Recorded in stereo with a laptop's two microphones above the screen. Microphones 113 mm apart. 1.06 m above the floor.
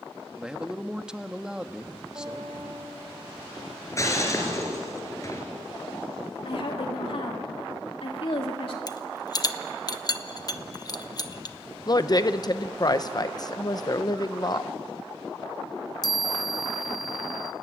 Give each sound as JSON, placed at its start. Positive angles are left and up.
{"t": 0.4, "sound": "a man speaking", "side_deg": -10, "distance_m": 1.3}
{"t": 2.1, "sound": "a guitar", "side_deg": -35, "distance_m": 4.0}
{"t": 3.9, "sound": "breaking glass", "side_deg": 30, "distance_m": 3.5}
{"t": 6.5, "sound": "a woman speaking", "side_deg": 60, "distance_m": 2.5}
{"t": 8.9, "sound": "a rattle", "side_deg": 40, "distance_m": 1.1}
{"t": 11.9, "sound": "a woman speaking", "side_deg": 40, "distance_m": 0.7}
{"t": 16.0, "sound": "a chime", "side_deg": 40, "distance_m": 0.7}